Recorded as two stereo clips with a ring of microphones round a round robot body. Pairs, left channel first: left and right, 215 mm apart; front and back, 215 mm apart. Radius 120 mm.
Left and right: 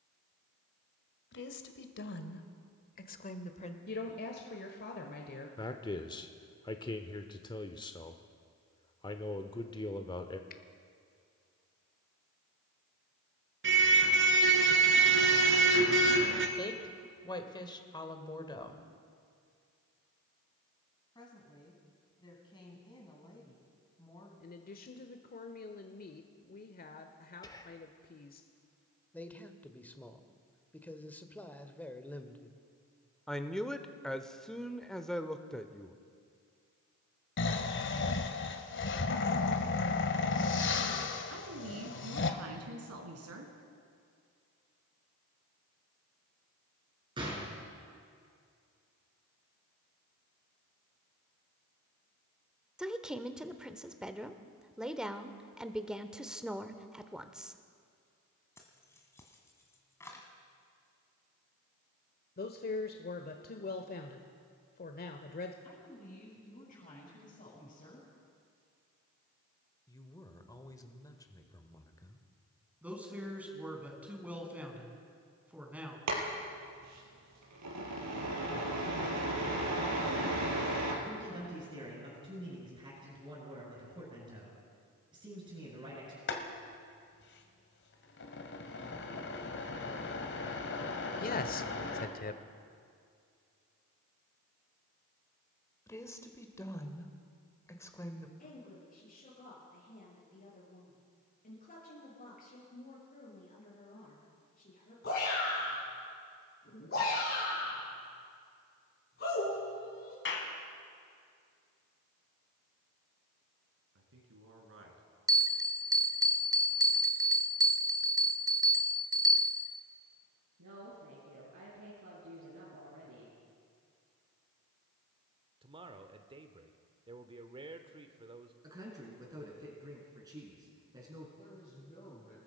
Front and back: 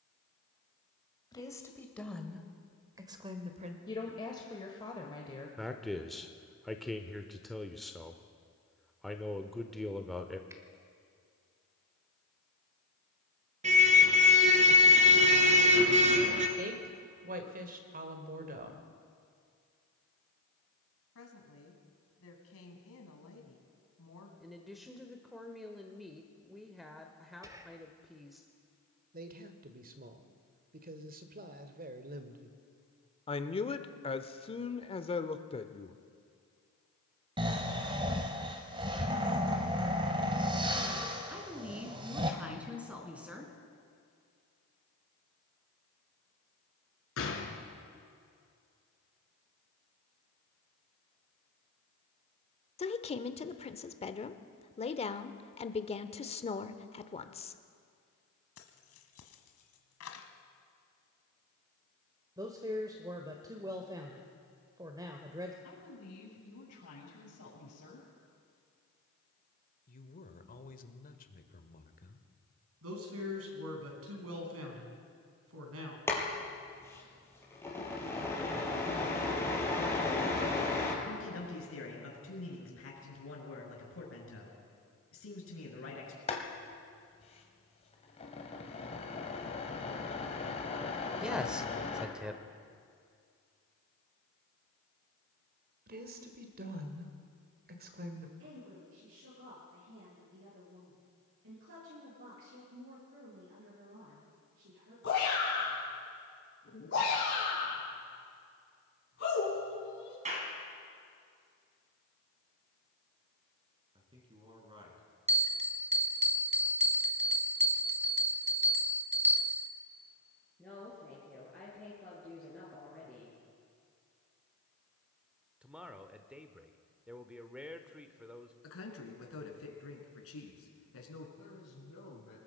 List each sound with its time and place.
1.3 s a woman speaking: 70° left, 2 m; by 3.8 s 140° left, 1.6 m
3.9 s a woman speaking: 65° left, 1.5 m
5.6 s a man speaking: 90° left, 0.9 m
10.5 s a finger snap: 110° left, 1.3 m
13.6 s a car horn: 120° right, 2.5 m
16.6 s a woman speaking: 150° left, 1.8 m
21.1 s a woman speaking: 20° left, 3.5 m
24.4 s a woman speaking: 90° left, 1.1 m
27.4 s whispering: 130° left, 1.2 m
29.1 s a man speaking: 170° left, 1.4 m
33.3 s a man speaking: 5° left, 0.9 m
37.4 s snoring: 115° left, 1.5 m
41.3 s a woman speaking: 95° right, 4 m
47.2 s a gunshot: 20° right, 4 m
52.8 s a woman speaking: 5° right, 1.0 m
58.6 s keys jangling: 10° left, 1.8 m
62.4 s a man speaking: 110° left, 1.2 m
65.6 s a woman speaking: 30° left, 8 m
69.9 s a man speaking: 20° left, 1.4 m
72.8 s a man speaking: 175° right, 4 m
76.1 s boiling: 80° right, 4.5 m
81.0 s a man speaking: 20° right, 6 m
86.3 s boiling: 60° left, 2 m
91.2 s a man speaking: 95° left, 1.1 m
95.9 s a woman speaking: 160° left, 1.7 m
98.4 s a woman speaking: 140° left, 9 m
105.0 s a shout: 40° left, 4 m
110.2 s a clap: 120° left, 3.5 m
114.0 s a man speaking: 115° right, 5 m
115.3 s a bell: 150° right, 1.3 m
120.6 s a woman speaking: 85° right, 5.5 m
125.6 s a man speaking: 100° right, 1.1 m
128.6 s a man speaking: 15° right, 4 m
131.4 s a man speaking: 20° left, 6 m